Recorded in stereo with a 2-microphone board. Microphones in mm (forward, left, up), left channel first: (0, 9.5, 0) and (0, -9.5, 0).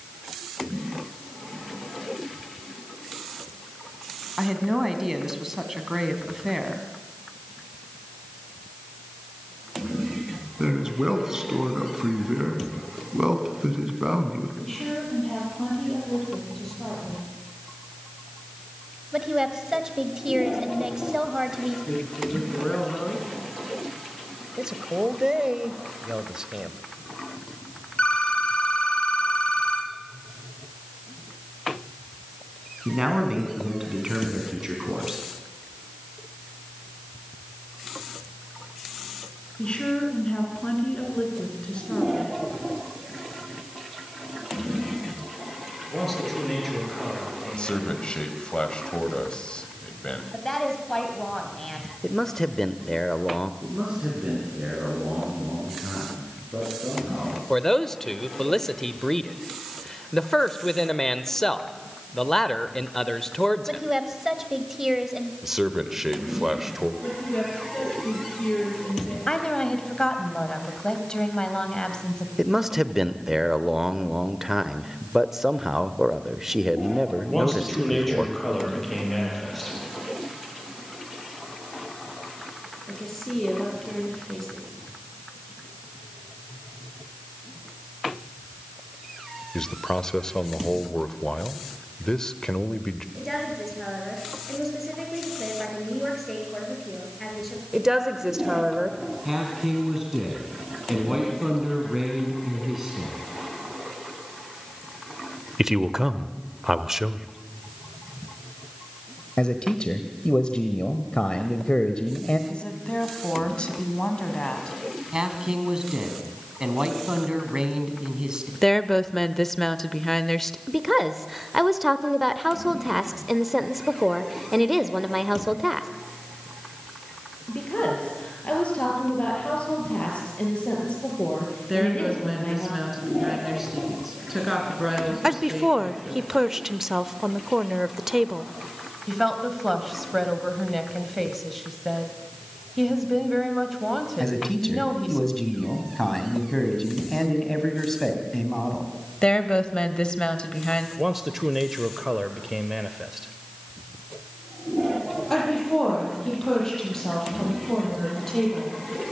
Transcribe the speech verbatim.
I had no idea this was such a grave affair. There is wealth stored up for you there, wealth that is boundless. Be sure and have plenty of liquid to start with. But you have such big tears, and it makes so hard to be... Did, did you for real, Lily? It's a cold day, yelled the scamp. It now remained for them to determine their future course. Be sure and have plenty of liquid to start with. What's the true nature of color? A serpent shape flashed toward us. It bent. But that is quite wrong, man. It must have been there a long... It must have been there a long, long time. But somehow... For those two, felicity breeded. The first within a man's self. The latter in others towards him. But you have such big tears and... The serpent shape flashed toward... But you have such big tears and... Either I had forgotten Lord Uppercliff during my long absence of... It must have been there a long, long time, but somehow or other she had never Once noticed the true nature of color became manifest. Like a sea of upturned faces. Is the process on the whole worthwhile? This can only be... It does exist, however, and was specifically declared by the New York State Court of Appeals as Bishop... It does exist, however. Half King was dead, and White Thunder reigned in his stead. If you will come, I will show you. As a teacher, he was genial, kind, encouraging, and... Is it therefore to be wondered at? Half King was dead, and White Thunder reigned in his stead. There both men dismounted behind their st- Because I was talking about household tasks in the sentence before, and it is one of my household tasks. Because I was talking about household tasks in the sentence before. There both men dismounted behind their steeds, took off the bridles. As before, he perched himself on the corner of the table. He felt the flush spread over her neck and face as she said, "He has been very much wanted." As a teacher, no, he was genial, kind, encouraging, and in every respect a model. There both men dismounted behind... Once the true nature of color became manifest. As before, he perched himself on the corner of the table.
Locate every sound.
4.4 s a woman speaking: 15° right (ahead or behind), 2.5 m
10.6 s a man speaking: 25° right (ahead or behind), 3 m
14.6 s a woman speaking: 10° left (ahead or behind), 9.5 m
19.1 s a woman speaking: 30° right (ahead or behind), 1.6 m
21.9 s a man speaking: 45° left (ahead or behind), 4 m
24.6 s a man speaking: 40° right (ahead or behind), 1.3 m
28.0 s a phone ringing: 75° left (ahead or behind), 2 m
32.9 s a man speaking: 30° right (ahead or behind), 3.5 m
39.6 s a woman speaking: 50° left (ahead or behind), 5.5 m
45.9 s a man speaking: 5° left (ahead or behind), 7.5 m
47.5 s a man speaking: 55° left (ahead or behind), 2.5 m
50.3 s a woman speaking: 20° left (ahead or behind), 1.9 m
52.0 s a man speaking: 25° left (ahead or behind), 0.9 m
53.6 s a man speaking: 30° right (ahead or behind), 5.5 m
57.5 s a man speaking: 20° left (ahead or behind), 1.1 m
63.7 s a woman speaking: 15° right (ahead or behind), 1.9 m
65.4 s a man speaking: 15° right (ahead or behind), 1.5 m
67.0 s a woman speaking: 70° left (ahead or behind), 6.5 m
69.3 s a woman speaking: 40° left (ahead or behind), 2.5 m
72.4 s a man speaking: 15° right (ahead or behind), 0.9 m
77.3 s a man speaking: 10° left (ahead or behind), 8 m
82.9 s a woman speaking: 10° left (ahead or behind), 7.5 m
89.5 s a man speaking: 35° left (ahead or behind), 0.9 m
93.2 s a woman speaking: centre (ahead or behind), 6.5 m
97.7 s a woman speaking: 25° right (ahead or behind), 1.3 m
99.2 s a man speaking: 10° right (ahead or behind), 3 m
105.6 s a man speaking: 20° right (ahead or behind), 1.0 m
109.4 s a man speaking: 50° left (ahead or behind), 1.3 m
112.5 s a woman speaking: 55° left (ahead or behind), 2.5 m
115.1 s a man speaking: 35° right (ahead or behind), 3 m
118.6 s a woman speaking: 15° left (ahead or behind), 0.8 m
120.7 s a woman speaking: 5° right (ahead or behind), 0.9 m
127.5 s a woman speaking: 80° left, 7 m
131.7 s a woman speaking: 10° right (ahead or behind), 4 m
135.2 s a woman speaking: 20° right (ahead or behind), 0.8 m
139.1 s a woman speaking: 5° right (ahead or behind), 2.0 m
144.2 s a man speaking: 20° left (ahead or behind), 2.5 m
149.2 s a woman speaking: 50° left (ahead or behind), 1.7 m
151.0 s a man speaking: 15° right (ahead or behind), 1.0 m
155.3 s a woman speaking: 20° left (ahead or behind), 9.5 m